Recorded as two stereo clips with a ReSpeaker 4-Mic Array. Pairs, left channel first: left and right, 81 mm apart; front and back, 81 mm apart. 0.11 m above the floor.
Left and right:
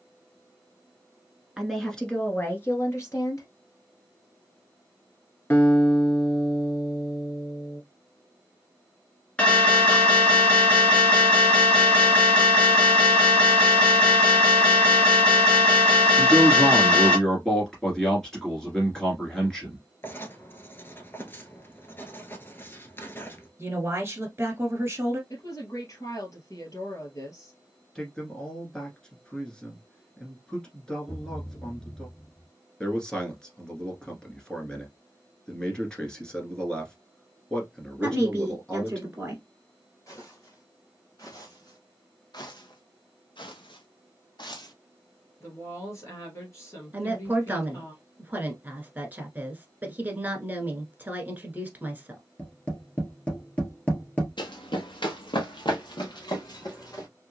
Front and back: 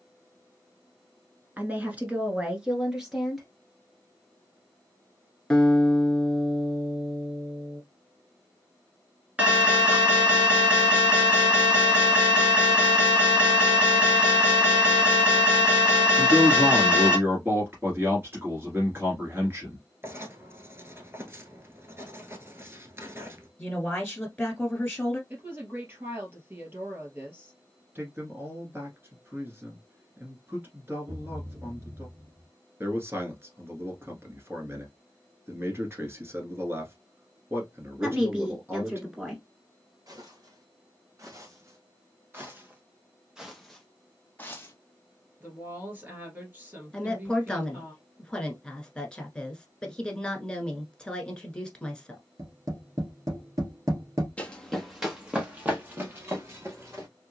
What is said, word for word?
I may have to go away, you'll understand? It goes on where we are balked by the obstacles of incomprehension. You know why she looked back over her shoulder? It was a great trial to Theodora, this. Take them all back to prison and put double locks on the door. There was silence on the little company for a minute. Then Major Tracy said with a laugh, "What an original that may be, little answered oddity." The boy. The walls averaged some. I met poor Dominic. Off. What an ass that chap is. But he did not know me till I introduced myself.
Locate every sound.
1.6 s a woman speaking: 175° right, 1.1 m; by 3.5 s 90° left, 1.5 m
5.5 s a guitar: 70° left, 1.1 m
9.4 s an alarm: 140° left, 1.5 m
16.2 s a man speaking: 165° left, 1.8 m
20.0 s writing: 135° left, 0.9 m
23.6 s a man speaking: 70° right, 1.3 m
25.3 s a woman speaking: 125° left, 2 m
27.9 s a man speaking: 160° left, 1.5 m
31.1 s a thud: 150° left, 2 m
32.8 s a man speaking: 160° left, 1.4 m
38.0 s a woman speaking: 100° right, 1.2 m
40.1 s footsteps: 140° left, 2.5 m; by 44.8 s 55° left, 1.0 m
45.4 s a woman speaking: 120° left, 2.5 m
46.9 s a woman speaking: 60° right, 1.1 m
52.4 s tapping: 160° left, 1.8 m
54.4 s running footsteps: 75° left, 1.1 m; by 57.1 s 130° left, 2.5 m